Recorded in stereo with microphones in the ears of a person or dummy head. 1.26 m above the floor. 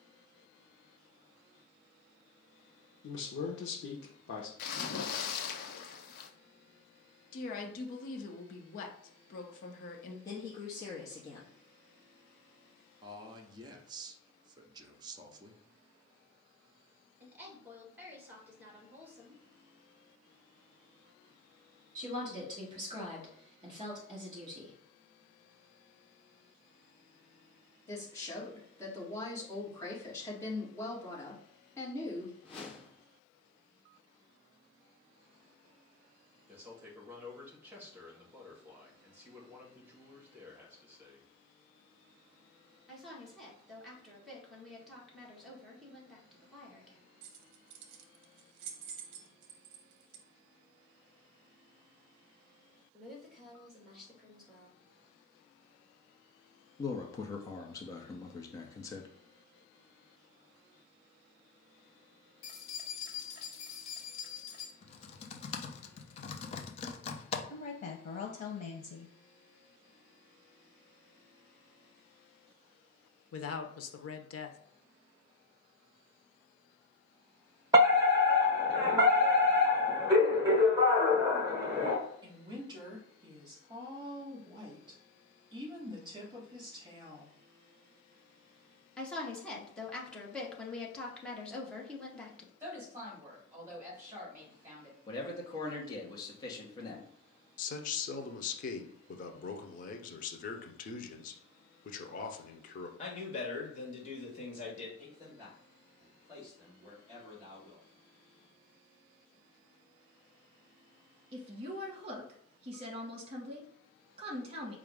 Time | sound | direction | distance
3.0 | a man speaking | 70° left (ahead or behind) | 0.9 m
4.6 | a splash | 60° left (ahead or behind) | 0.8 m
7.3 | a woman speaking | 50° left (ahead or behind) | 1.1 m
10.2 | a woman speaking | 25° left (ahead or behind) | 0.9 m
13.0 | a man speaking | 20° right (ahead or behind) | 0.6 m
17.2 | a woman speaking | 5° right (ahead or behind) | 1.4 m
21.9 | a woman speaking | 25° right (ahead or behind) | 2 m
27.9 | a woman speaking | 20° left (ahead or behind) | 1.9 m
32.4 | a whoosh | 35° left (ahead or behind) | 1.3 m
36.5 | a man speaking | 10° right (ahead or behind) | 1.8 m
42.9 | a woman speaking | 5° left (ahead or behind) | 1.3 m
47.2 | keys jangling | 70° right (ahead or behind) | 0.6 m
52.9 | a woman speaking | centre (ahead or behind) | 1.8 m
56.8 | a man speaking | 20° left (ahead or behind) | 0.5 m
62.4 | keys jangling | 60° left (ahead or behind) | 1.0 m
64.8 | typing on a keyboard | 35° left (ahead or behind) | 0.7 m
67.5 | a woman speaking | 55° left (ahead or behind) | 0.8 m
73.3 | a man speaking | 75° left (ahead or behind) | 0.7 m
77.7 | a fire alarm | 20° right (ahead or behind) | 1.1 m
82.2 | a woman speaking | 25° right (ahead or behind) | 2.5 m
89.0 | a woman speaking | 5° left (ahead or behind) | 1.1 m
92.6 | a woman speaking | 10° right (ahead or behind) | 2.5 m
95.1 | a man speaking | 25° left (ahead or behind) | 1.0 m
97.6 | a man speaking | 40° left (ahead or behind) | 0.6 m
103.0 | a man speaking | 40° left (ahead or behind) | 1.7 m
105.0 | a man speaking | 20° left (ahead or behind) | 2.5 m
111.3 | a woman speaking | 35° right (ahead or behind) | 1.3 m